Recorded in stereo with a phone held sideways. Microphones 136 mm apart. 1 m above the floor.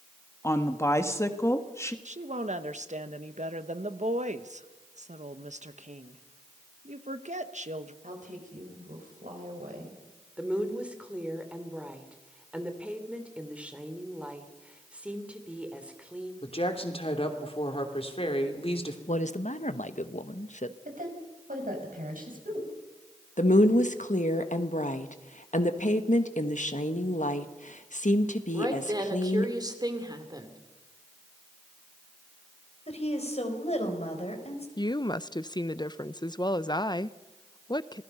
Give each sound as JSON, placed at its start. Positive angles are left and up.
{"t": 0.4, "sound": "a woman speaking", "side_deg": 20, "distance_m": 1.3}
{"t": 2.0, "sound": "a woman speaking", "side_deg": -60, "distance_m": 1.2}
{"t": 8.0, "sound": "a woman speaking", "side_deg": -70, "distance_m": 5.0}
{"t": 10.4, "sound": "a woman speaking", "side_deg": -10, "distance_m": 2.5}
{"t": 16.4, "sound": "a woman speaking", "side_deg": 45, "distance_m": 3.0}
{"t": 19.1, "sound": "a man speaking", "side_deg": 60, "distance_m": 1.0}
{"t": 20.9, "sound": "a woman speaking", "side_deg": -80, "distance_m": 6.0}
{"t": 23.4, "sound": "a woman speaking", "side_deg": 65, "distance_m": 1.6}
{"t": 28.5, "sound": "a woman speaking", "side_deg": -30, "distance_m": 2.5}
{"t": 32.9, "sound": "a woman speaking", "side_deg": 50, "distance_m": 4.0}
{"t": 34.8, "sound": "a woman speaking", "side_deg": 30, "distance_m": 0.6}